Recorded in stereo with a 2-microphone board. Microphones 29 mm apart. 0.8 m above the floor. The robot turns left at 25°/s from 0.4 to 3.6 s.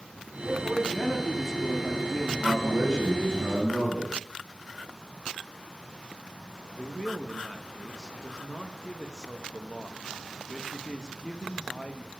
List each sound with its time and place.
0.4 s a man speaking: 145° right, 1.9 m; by 3.0 s 150° left, 1.9 m
2.3 s a man speaking: 155° right, 5.5 m; by 4.1 s 170° left, 5.5 m
6.8 s a man speaking: 20° left (ahead or behind), 1.0 m